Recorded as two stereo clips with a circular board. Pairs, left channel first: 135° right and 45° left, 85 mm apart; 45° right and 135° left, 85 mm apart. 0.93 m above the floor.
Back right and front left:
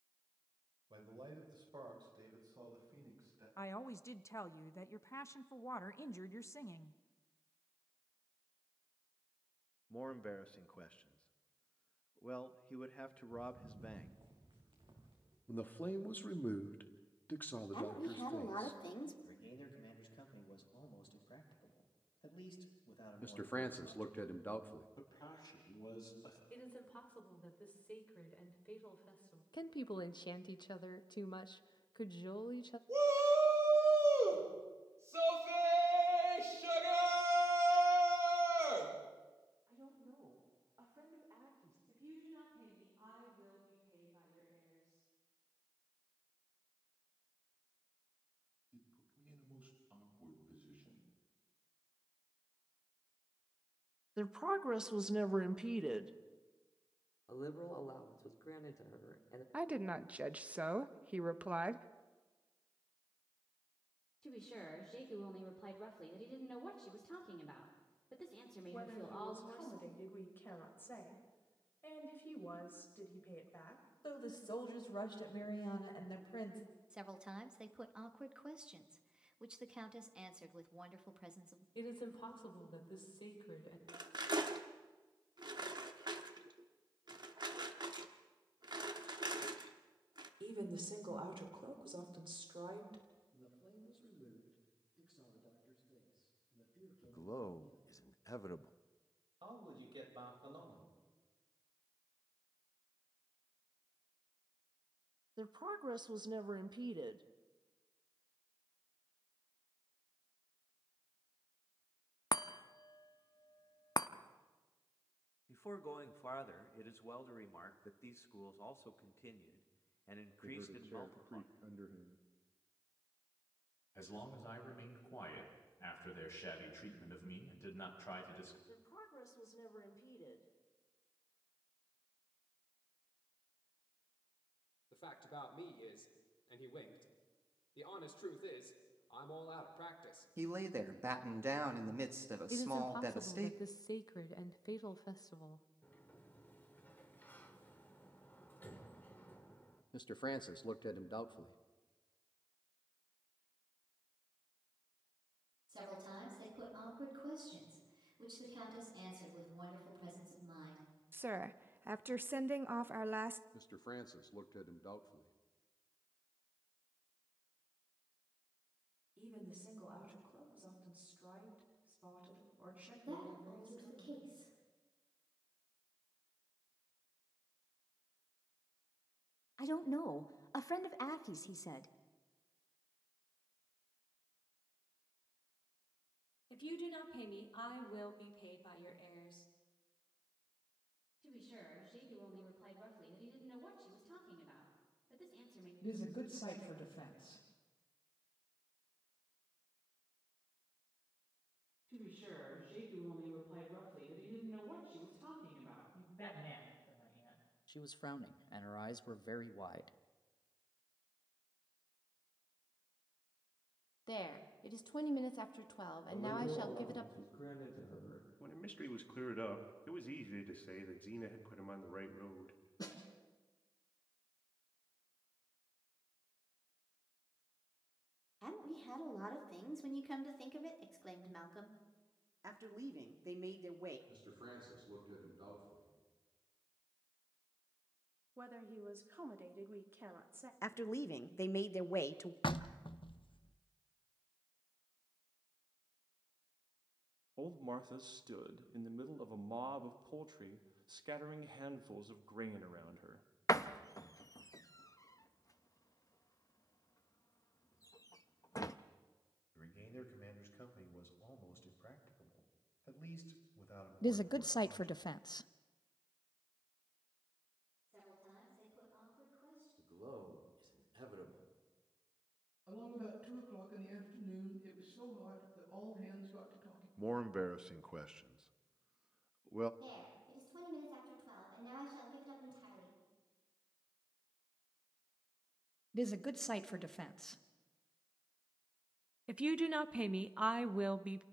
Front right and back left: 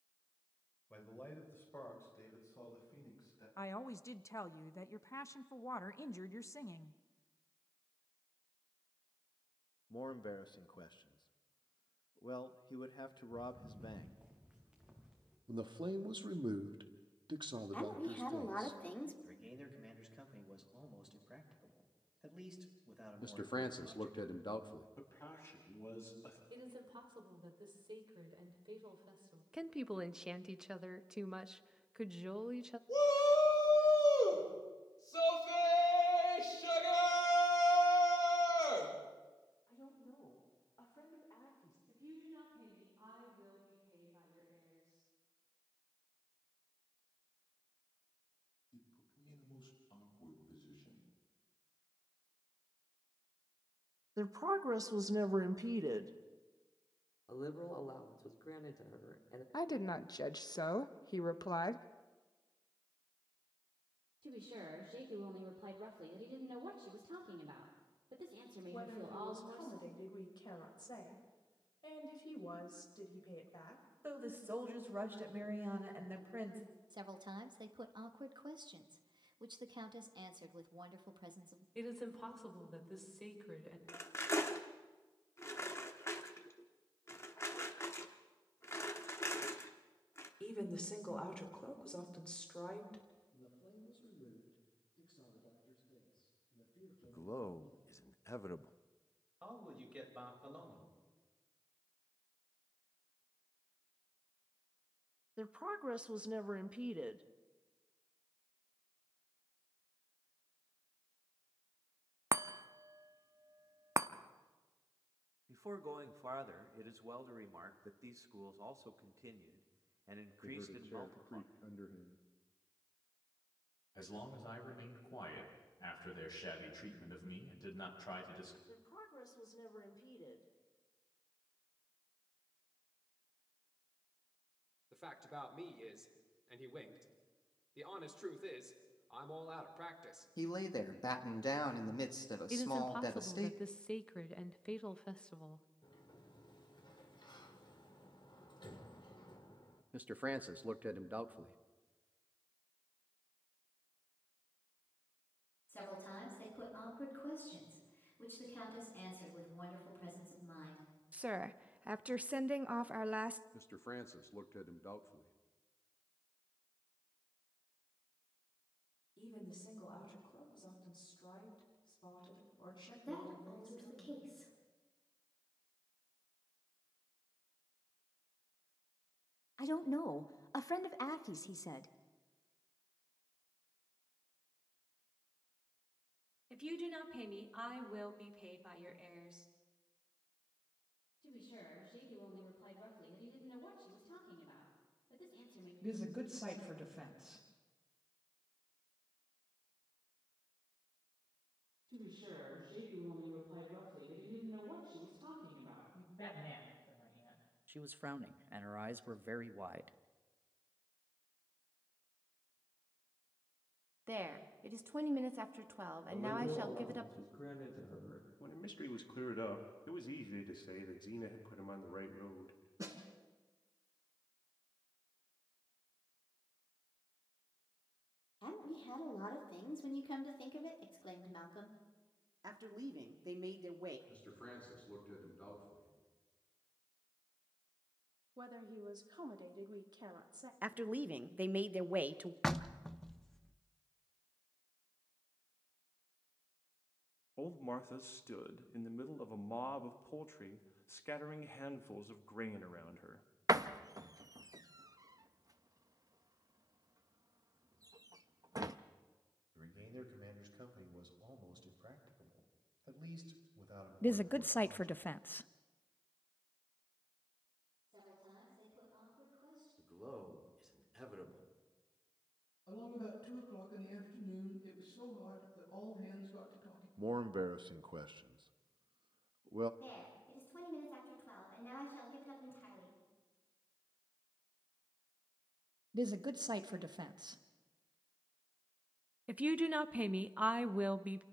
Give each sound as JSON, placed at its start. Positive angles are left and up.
{"t": 0.9, "sound": "a man speaking", "azimuth_deg": 30, "distance_m": 3.5}
{"t": 3.6, "sound": "a woman speaking", "azimuth_deg": -90, "distance_m": 0.8}
{"t": 9.9, "sound": "a man speaking", "azimuth_deg": -60, "distance_m": 0.9}
{"t": 13.3, "sound": "footsteps", "azimuth_deg": 65, "distance_m": 4.5}
{"t": 15.5, "sound": "a man speaking", "azimuth_deg": 155, "distance_m": 1.4}
{"t": 17.7, "sound": "a woman speaking", "azimuth_deg": -115, "distance_m": 2.5}
{"t": 19.2, "sound": "a man speaking", "azimuth_deg": -140, "distance_m": 4.0}
{"t": 23.2, "sound": "a man speaking", "azimuth_deg": -70, "distance_m": 1.3}
{"t": 25.0, "sound": "a man speaking", "azimuth_deg": -100, "distance_m": 6.0}
{"t": 26.5, "sound": "a woman speaking", "azimuth_deg": 150, "distance_m": 3.5}
{"t": 29.5, "sound": "a woman speaking", "azimuth_deg": -145, "distance_m": 0.9}
{"t": 32.9, "sound": "a shout", "azimuth_deg": -10, "distance_m": 5.0}
{"t": 39.7, "sound": "a woman speaking", "azimuth_deg": -5, "distance_m": 3.0}
{"t": 41.9, "sound": "a woman speaking", "azimuth_deg": 90, "distance_m": 7.5}
{"t": 48.7, "sound": "a man speaking", "azimuth_deg": -30, "distance_m": 5.5}
{"t": 54.2, "sound": "a woman speaking", "azimuth_deg": 125, "distance_m": 1.1}
{"t": 57.3, "sound": "a man speaking", "azimuth_deg": -85, "distance_m": 1.9}
{"t": 59.5, "sound": "a woman speaking", "azimuth_deg": -25, "distance_m": 0.7}
{"t": 64.2, "sound": "a woman speaking", "azimuth_deg": 145, "distance_m": 2.5}
{"t": 68.7, "sound": "a woman speaking", "azimuth_deg": -70, "distance_m": 4.5}
{"t": 74.0, "sound": "a woman speaking", "azimuth_deg": -160, "distance_m": 4.0}
{"t": 76.9, "sound": "a woman speaking", "azimuth_deg": 120, "distance_m": 1.4}
{"t": 81.8, "sound": "a woman speaking", "azimuth_deg": -130, "distance_m": 4.0}
{"t": 83.9, "sound": "cutlery clinking", "azimuth_deg": 15, "distance_m": 1.2}
{"t": 90.4, "sound": "a woman speaking", "azimuth_deg": 35, "distance_m": 3.0}
{"t": 93.3, "sound": "a man speaking", "azimuth_deg": -30, "distance_m": 9.5}
{"t": 97.0, "sound": "a man speaking", "azimuth_deg": -95, "distance_m": 0.6}
{"t": 99.4, "sound": "a man speaking", "azimuth_deg": 60, "distance_m": 5.5}
{"t": 105.4, "sound": "a woman speaking", "azimuth_deg": 60, "distance_m": 0.9}
{"t": 112.3, "sound": "a chime", "azimuth_deg": -175, "distance_m": 0.6}
{"t": 115.5, "sound": "a man speaking", "azimuth_deg": 175, "distance_m": 1.4}
{"t": 120.4, "sound": "a man speaking", "azimuth_deg": 0, "distance_m": 1.2}
{"t": 124.0, "sound": "a man speaking", "azimuth_deg": -80, "distance_m": 4.5}
{"t": 128.7, "sound": "a woman speaking", "azimuth_deg": -85, "distance_m": 2.5}
{"t": 134.9, "sound": "a man speaking", "azimuth_deg": -140, "distance_m": 2.5}
{"t": 140.4, "sound": "a man speaking", "azimuth_deg": -10, "distance_m": 1.5}
{"t": 142.5, "sound": "a woman speaking", "azimuth_deg": -120, "distance_m": 0.8}
{"t": 145.8, "sound": "a sliding door", "azimuth_deg": -70, "distance_m": 1.6}
{"t": 149.9, "sound": "a man speaking", "azimuth_deg": -155, "distance_m": 1.0}
{"t": 155.7, "sound": "a woman speaking", "azimuth_deg": 20, "distance_m": 9.0}
{"t": 161.1, "sound": "a woman speaking", "azimuth_deg": 80, "distance_m": 0.6}
{"t": 163.5, "sound": "a man speaking", "azimuth_deg": -100, "distance_m": 1.1}
{"t": 169.2, "sound": "a woman speaking", "azimuth_deg": -25, "distance_m": 9.0}
{"t": 173.1, "sound": "a woman speaking", "azimuth_deg": 45, "distance_m": 9.5}
{"t": 179.6, "sound": "a woman speaking", "azimuth_deg": -90, "distance_m": 0.9}
{"t": 186.5, "sound": "a woman speaking", "azimuth_deg": -145, "distance_m": 2.5}
{"t": 191.2, "sound": "a woman speaking", "azimuth_deg": -35, "distance_m": 8.5}
{"t": 195.8, "sound": "a man speaking", "azimuth_deg": -135, "distance_m": 4.5}
{"t": 201.9, "sound": "a woman speaking", "azimuth_deg": 115, "distance_m": 9.0}
{"t": 205.9, "sound": "a man speaking", "azimuth_deg": -75, "distance_m": 5.5}
{"t": 207.7, "sound": "a man speaking", "azimuth_deg": -160, "distance_m": 0.7}
{"t": 214.1, "sound": "a woman speaking", "azimuth_deg": -165, "distance_m": 1.4}
{"t": 216.1, "sound": "a man speaking", "azimuth_deg": -100, "distance_m": 4.0}
{"t": 218.4, "sound": "a man speaking", "azimuth_deg": -65, "distance_m": 1.8}
{"t": 222.8, "sound": "a snare drum", "azimuth_deg": -175, "distance_m": 3.0}
{"t": 228.4, "sound": "a woman speaking", "azimuth_deg": -50, "distance_m": 2.0}
{"t": 232.4, "sound": "a woman speaking", "azimuth_deg": 95, "distance_m": 1.5}
{"t": 234.1, "sound": "a man speaking", "azimuth_deg": 30, "distance_m": 10.0}
{"t": 238.4, "sound": "a woman speaking", "azimuth_deg": 105, "distance_m": 1.7}
{"t": 240.6, "sound": "a woman speaking", "azimuth_deg": -170, "distance_m": 0.8}
{"t": 242.4, "sound": "knocking", "azimuth_deg": -130, "distance_m": 0.7}
{"t": 247.4, "sound": "a man speaking", "azimuth_deg": 15, "distance_m": 1.1}
{"t": 253.5, "sound": "a door slam", "azimuth_deg": 180, "distance_m": 0.6}
{"t": 259.6, "sound": "a man speaking", "azimuth_deg": 165, "distance_m": 3.5}
{"t": 264.0, "sound": "a man speaking", "azimuth_deg": -110, "distance_m": 0.5}
{"t": 267.9, "sound": "a woman speaking", "azimuth_deg": 110, "distance_m": 10.0}
{"t": 269.8, "sound": "a man speaking", "azimuth_deg": 50, "distance_m": 3.0}
{"t": 272.7, "sound": "a man speaking", "azimuth_deg": -30, "distance_m": 6.0}
{"t": 277.0, "sound": "a man speaking", "azimuth_deg": 125, "distance_m": 0.9}
{"t": 279.8, "sound": "a woman speaking", "azimuth_deg": 20, "distance_m": 9.5}
{"t": 285.9, "sound": "a man speaking", "azimuth_deg": 140, "distance_m": 1.1}
{"t": 289.3, "sound": "a woman speaking", "azimuth_deg": 100, "distance_m": 0.7}